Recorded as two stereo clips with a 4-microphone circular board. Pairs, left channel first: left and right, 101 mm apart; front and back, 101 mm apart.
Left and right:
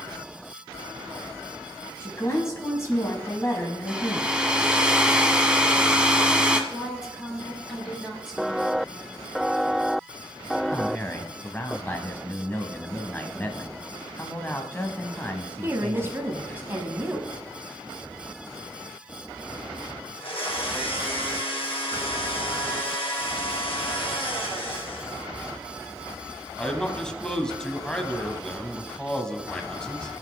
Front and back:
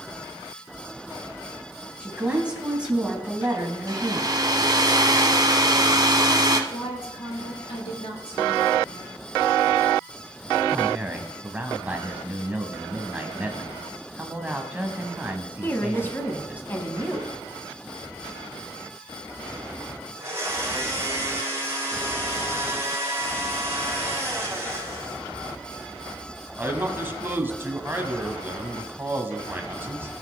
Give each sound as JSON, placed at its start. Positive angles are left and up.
{"t": 2.0, "sound": "a woman speaking", "azimuth_deg": 110, "distance_m": 1.8}
{"t": 3.9, "sound": "a hair dryer", "azimuth_deg": -165, "distance_m": 1.3}
{"t": 6.7, "sound": "a woman speaking", "azimuth_deg": 0, "distance_m": 4.0}
{"t": 10.7, "sound": "a man speaking", "azimuth_deg": 130, "distance_m": 1.0}
{"t": 15.6, "sound": "a woman speaking", "azimuth_deg": -50, "distance_m": 1.1}
{"t": 20.1, "sound": "a blender", "azimuth_deg": 115, "distance_m": 3.5}
{"t": 26.6, "sound": "a man speaking", "azimuth_deg": 160, "distance_m": 1.1}